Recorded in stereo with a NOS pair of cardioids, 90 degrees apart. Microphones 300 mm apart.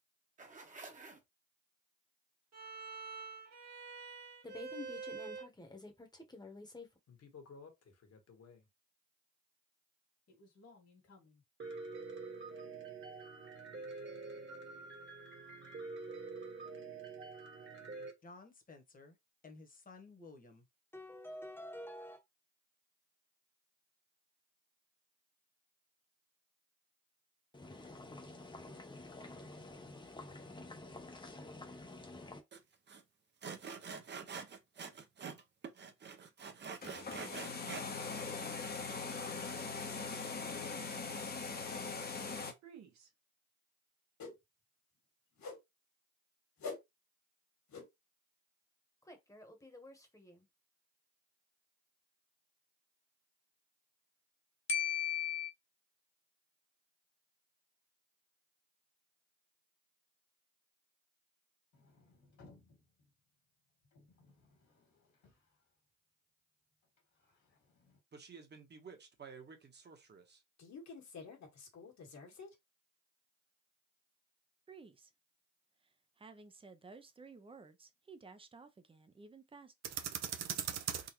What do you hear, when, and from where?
0.4 s a zipper: 25° right, 1.1 m
2.5 s a violin: 55° right, 1.8 m
4.4 s a woman speaking: 15° left, 1.1 m
7.1 s a man speaking: 55° left, 1.5 m
10.3 s a woman speaking: 55° left, 1.7 m
11.6 s a piano: 40° right, 1.4 m
18.2 s a woman speaking: 30° left, 1.3 m
20.9 s a piano: 10° left, 1.0 m
27.5 s boiling: 15° left, 0.7 m
32.5 s sawing: 35° right, 0.7 m
36.8 s a hair dryer: 35° left, 0.9 m
42.6 s a woman speaking: 70° right, 1.3 m
44.2 s a whoosh: 70° left, 1.8 m
49.0 s a woman speaking: 10° left, 1.2 m
54.7 s a bell: 55° left, 1.4 m
61.7 s a sliding door: 70° left, 1.9 m
68.1 s a man speaking: 35° right, 1.2 m
70.6 s a woman speaking: 65° left, 1.7 m
74.7 s a woman speaking: 20° right, 0.6 m
79.8 s typing on a keyboard: 65° right, 0.6 m